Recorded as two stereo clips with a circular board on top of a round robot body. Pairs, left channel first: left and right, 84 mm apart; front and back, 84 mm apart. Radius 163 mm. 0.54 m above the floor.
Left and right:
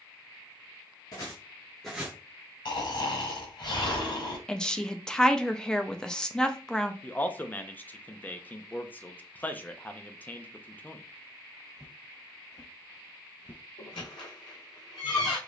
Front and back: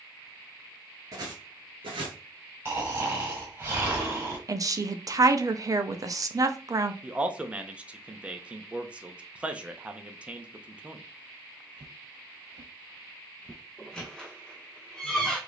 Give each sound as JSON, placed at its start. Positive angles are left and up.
{"t": 1.1, "sound": "footsteps", "azimuth_deg": 135, "distance_m": 0.7}
{"t": 2.6, "sound": "snoring", "azimuth_deg": 115, "distance_m": 1.6}
{"t": 4.5, "sound": "a woman speaking", "azimuth_deg": 170, "distance_m": 0.8}
{"t": 7.0, "sound": "a man speaking", "azimuth_deg": 125, "distance_m": 0.8}
{"t": 11.8, "sound": "footsteps", "azimuth_deg": 155, "distance_m": 1.2}
{"t": 13.8, "sound": "a squeak", "azimuth_deg": 85, "distance_m": 1.1}